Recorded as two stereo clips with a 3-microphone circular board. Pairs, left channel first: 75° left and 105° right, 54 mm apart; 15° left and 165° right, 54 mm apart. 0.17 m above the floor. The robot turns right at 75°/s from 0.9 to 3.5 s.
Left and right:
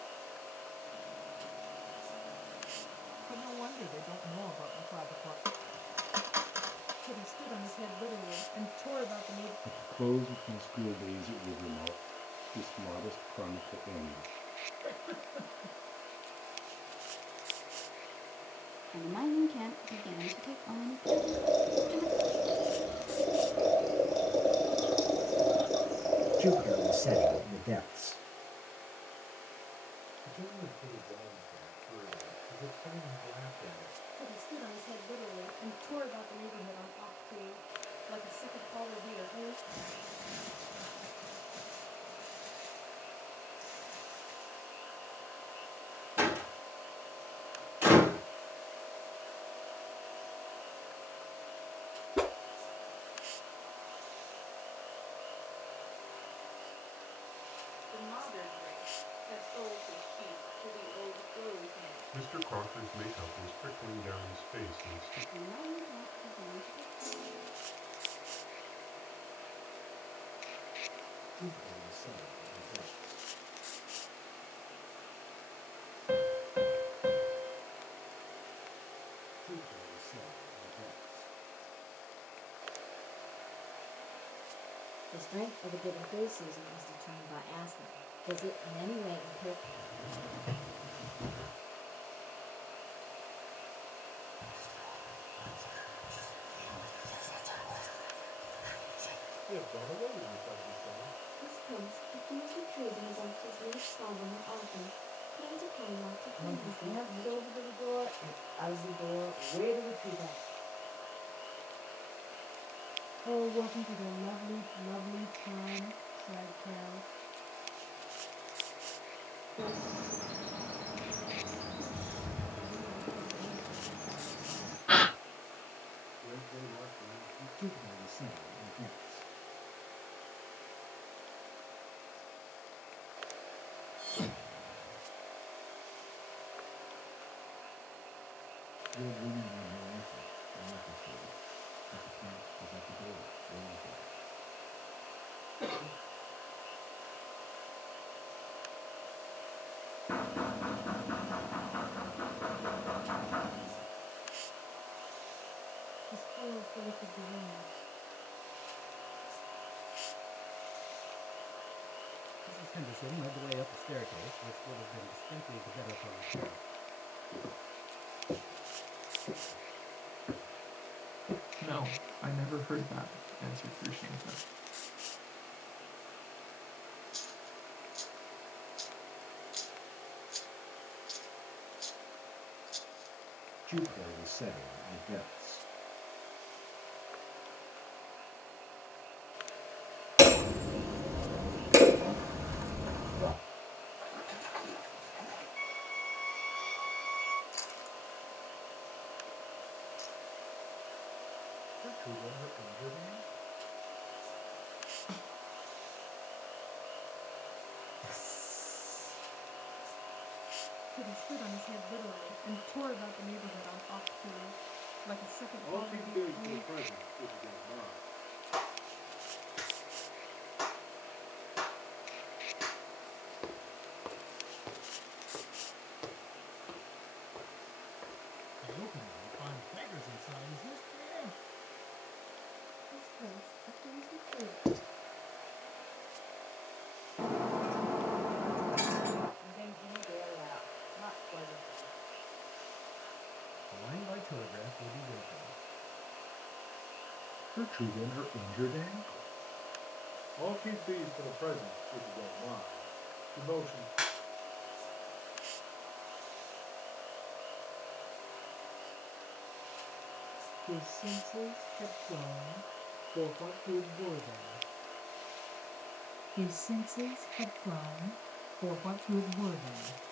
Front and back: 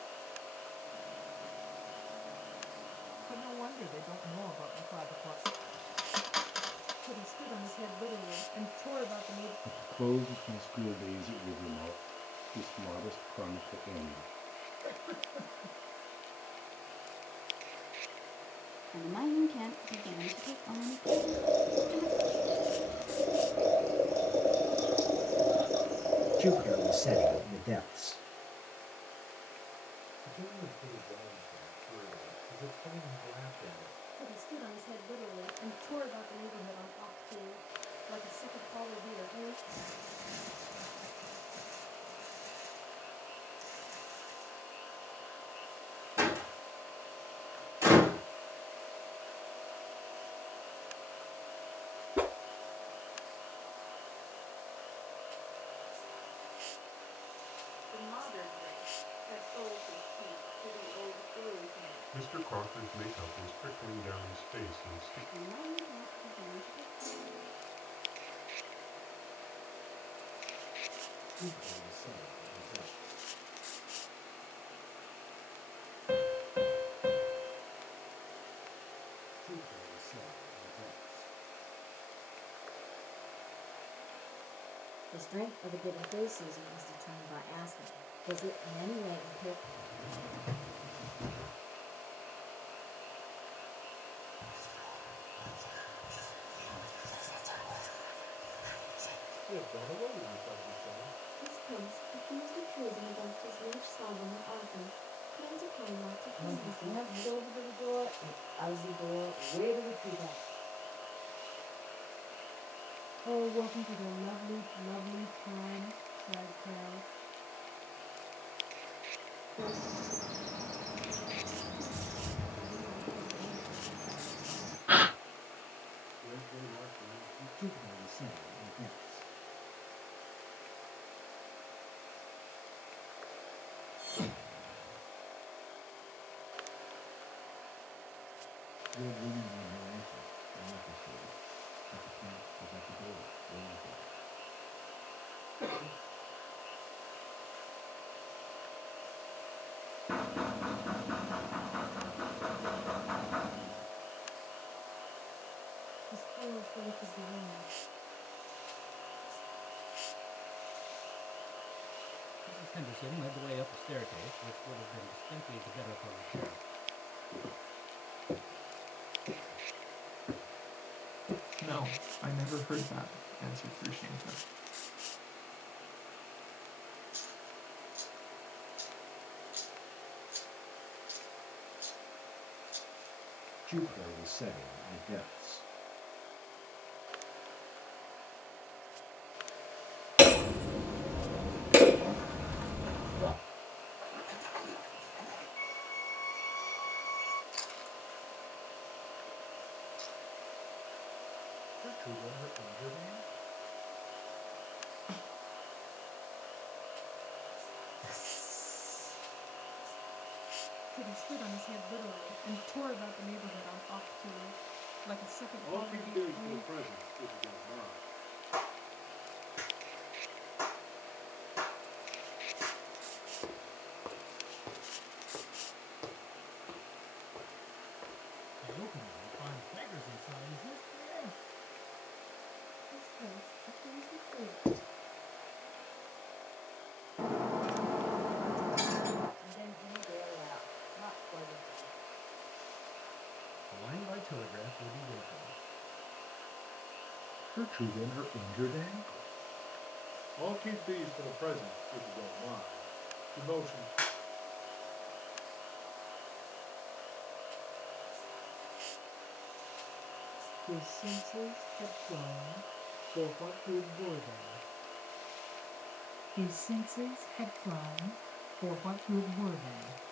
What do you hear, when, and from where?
3.3 s a woman speaking: 150° right, 1.0 m; by 5.3 s 135° right, 1.0 m
5.5 s a dropped coin: 80° right, 0.8 m
7.0 s a woman speaking: 175° left, 3.5 m
9.7 s a man speaking: 135° left, 1.0 m
14.8 s a giggle: 170° left, 4.5 m
18.9 s a woman speaking: 50° right, 1.3 m
21.1 s boiling: 175° left, 4.5 m
26.4 s a man speaking: 90° right, 1.7 m
30.2 s a man speaking: 155° right, 5.5 m
34.2 s a woman speaking: 165° right, 4.5 m
39.6 s crumpling: 175° right, 4.5 m
46.2 s a door slam: 155° right, 3 m
52.2 s a whoosh: 175° left, 0.7 m
57.9 s a woman speaking: 175° right, 5.5 m
62.1 s a man speaking: 55° right, 2.0 m
65.3 s a woman speaking: 175° left, 3 m
67.0 s a clunk: 175° right, 6.5 m
71.3 s a man speaking: 160° right, 7 m
76.1 s a piano: 150° right, 2.5 m
79.4 s a man speaking: 145° right, 5 m
85.1 s a woman speaking: 165° right, 4 m
89.6 s a cupboard door: 155° right, 3.5 m
94.4 s whispering: 145° right, 3.5 m
99.5 s a man speaking: 155° left, 3 m
101.4 s a woman speaking: 155° right, 5 m
106.4 s a woman speaking: 160° right, 6.5 m
113.2 s a woman speaking: 170° left, 3 m
119.6 s a bird: 160° right, 2.5 m
124.9 s a gasp: 145° left, 0.7 m
126.2 s a man speaking: 165° right, 7 m
127.6 s a man speaking: straight ahead, 1.7 m
134.0 s a thud: 145° left, 1.3 m
138.9 s a man speaking: 120° right, 3 m
145.6 s a cough: 170° left, 4.5 m
150.1 s knocking: 115° left, 1.0 m
156.1 s a woman speaking: 170° right, 3.5 m
162.5 s a man speaking: 65° left, 1.5 m
166.3 s footsteps: 160° left, 3 m; by 171.4 s 170° right, 8.5 m
171.6 s a woman speaking: 70° right, 1.4 m
177.1 s a dropped coin: 160° left, 1.2 m
183.7 s a man speaking: 120° right, 1.9 m
190.2 s hammering: 115° right, 1.4 m
194.0 s a splash: 175° right, 5 m
195.6 s a squeak: straight ahead, 0.5 m
197.5 s chewing: 85° left, 1.4 m
201.8 s a man speaking: 100° right, 1.7 m
205.1 s a snare drum: 170° left, 1.4 m
208.0 s a hiss: 150° right, 5 m
210.9 s a woman speaking: 115° left, 1.2 m
215.6 s a man speaking: 130° left, 2.5 m
218.5 s a clap: 175° left, 4 m
223.4 s footsteps: 170° left, 1.2 m; by 229.5 s straight behind, 4.5 m
228.6 s a man speaking: 35° right, 1.9 m
232.9 s a woman speaking: 165° right, 4 m
234.7 s writing: 15° right, 1.7 m
237.2 s breaking glass: 150° right, 2 m
239.4 s a woman speaking: 170° right, 6.5 m
243.7 s a man speaking: 90° left, 2.0 m
247.6 s a man speaking: 140° left, 1.7 m
250.4 s a man speaking: 115° left, 2.5 m
254.0 s a clap: 35° right, 1.7 m
260.7 s a woman speaking: 145° right, 5.5 m
266.4 s a woman speaking: 170° right, 1.9 m